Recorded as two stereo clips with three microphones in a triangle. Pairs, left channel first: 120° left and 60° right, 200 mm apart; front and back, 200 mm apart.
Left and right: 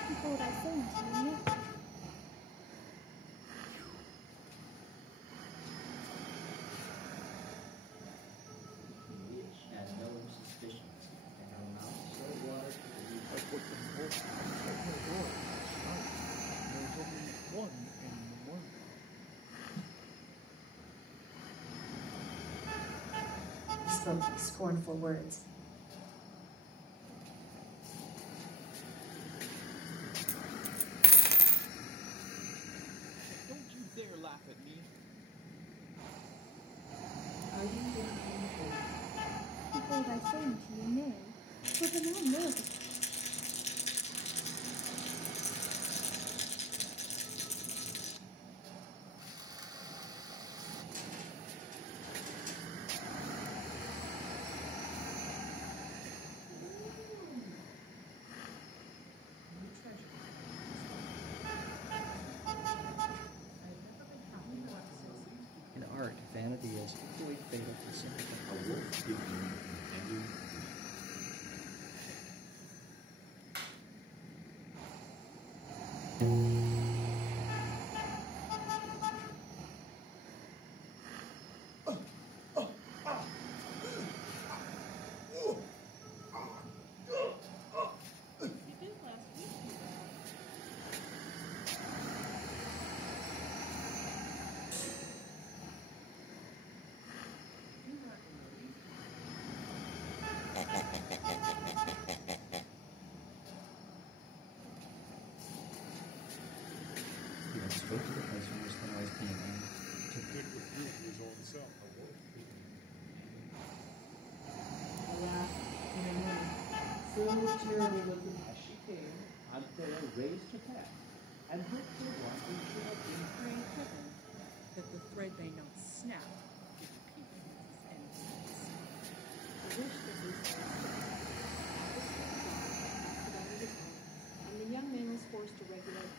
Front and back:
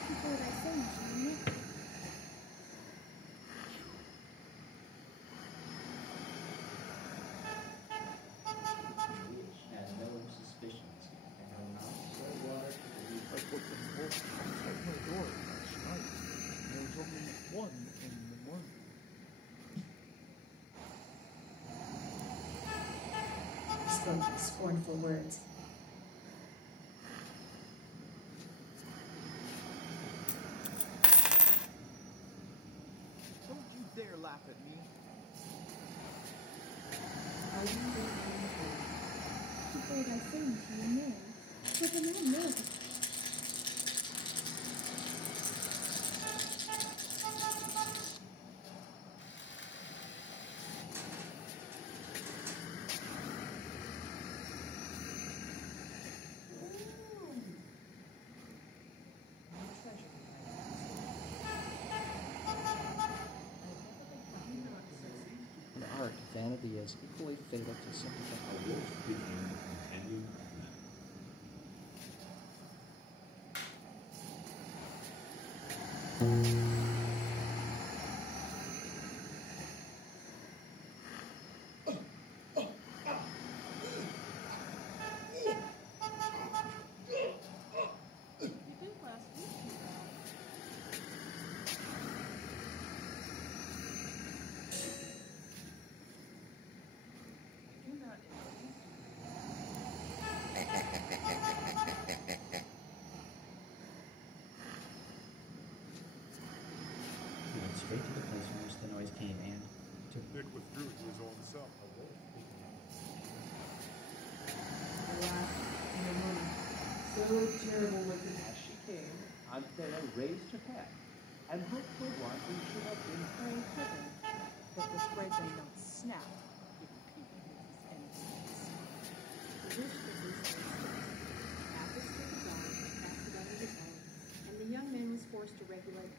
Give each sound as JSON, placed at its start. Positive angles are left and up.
{"t": 0.1, "sound": "a woman speaking", "azimuth_deg": 10, "distance_m": 1.0}
{"t": 1.5, "sound": "a drawer", "azimuth_deg": 20, "distance_m": 1.2}
{"t": 3.7, "sound": "whispering", "azimuth_deg": -130, "distance_m": 1.5}
{"t": 9.1, "sound": "a man speaking", "azimuth_deg": -55, "distance_m": 6.0}
{"t": 13.3, "sound": "a man speaking", "azimuth_deg": -30, "distance_m": 0.9}
{"t": 19.8, "sound": "a snare drum", "azimuth_deg": 90, "distance_m": 1.4}
{"t": 23.9, "sound": "a woman speaking", "azimuth_deg": -140, "distance_m": 5.5}
{"t": 30.3, "sound": "a dropped coin", "azimuth_deg": 95, "distance_m": 0.8}
{"t": 33.5, "sound": "a man speaking", "azimuth_deg": -110, "distance_m": 0.9}
{"t": 37.5, "sound": "a woman speaking", "azimuth_deg": -75, "distance_m": 4.5}
{"t": 39.7, "sound": "a woman speaking", "azimuth_deg": -160, "distance_m": 1.3}
{"t": 41.6, "sound": "a rattle", "azimuth_deg": 65, "distance_m": 1.1}
{"t": 49.2, "sound": "sawing", "azimuth_deg": 10, "distance_m": 1.0}
{"t": 50.9, "sound": "a cupboard door", "azimuth_deg": -105, "distance_m": 2.5}
{"t": 56.5, "sound": "a cat meowing", "azimuth_deg": -70, "distance_m": 2.5}
{"t": 59.5, "sound": "a woman speaking", "azimuth_deg": -55, "distance_m": 3.0}
{"t": 64.2, "sound": "a man speaking", "azimuth_deg": -125, "distance_m": 6.0}
{"t": 65.8, "sound": "a man speaking", "azimuth_deg": -65, "distance_m": 1.1}
{"t": 68.5, "sound": "a man speaking", "azimuth_deg": -125, "distance_m": 5.5}
{"t": 73.5, "sound": "a clap", "azimuth_deg": -30, "distance_m": 3.0}
{"t": 76.2, "sound": "a piano", "azimuth_deg": -60, "distance_m": 0.6}
{"t": 81.9, "sound": "a shout", "azimuth_deg": -135, "distance_m": 2.5}
{"t": 88.7, "sound": "a woman speaking", "azimuth_deg": -110, "distance_m": 1.7}
{"t": 94.7, "sound": "a chime", "azimuth_deg": -140, "distance_m": 4.0}
{"t": 97.7, "sound": "a man speaking", "azimuth_deg": -95, "distance_m": 5.5}
{"t": 100.5, "sound": "a squeak", "azimuth_deg": 165, "distance_m": 0.6}
{"t": 107.5, "sound": "a man speaking", "azimuth_deg": -130, "distance_m": 3.0}
{"t": 110.3, "sound": "a man speaking", "azimuth_deg": 75, "distance_m": 1.4}
{"t": 111.8, "sound": "a man speaking", "azimuth_deg": -55, "distance_m": 3.0}
{"t": 115.1, "sound": "a woman speaking", "azimuth_deg": -95, "distance_m": 9.5}
{"t": 118.4, "sound": "a man speaking", "azimuth_deg": -85, "distance_m": 1.7}
{"t": 123.4, "sound": "a woman speaking", "azimuth_deg": -70, "distance_m": 1.0}
{"t": 129.6, "sound": "a woman speaking", "azimuth_deg": 175, "distance_m": 2.0}